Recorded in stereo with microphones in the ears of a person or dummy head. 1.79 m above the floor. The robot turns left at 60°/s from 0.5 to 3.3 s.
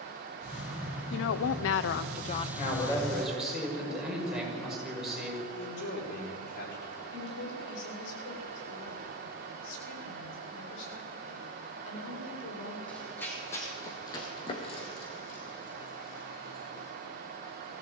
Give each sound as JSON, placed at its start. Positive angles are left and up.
{"t": 1.1, "sound": "a woman speaking", "azimuth_deg": 115, "distance_m": 1.1}
{"t": 2.6, "sound": "a man speaking", "azimuth_deg": 40, "distance_m": 6.5}
{"t": 5.5, "sound": "a man speaking", "side_deg": 60, "distance_m": 5.0}
{"t": 7.1, "sound": "a woman speaking", "side_deg": 70, "distance_m": 7.5}
{"t": 12.9, "sound": "running footsteps", "side_deg": 10, "distance_m": 4.0}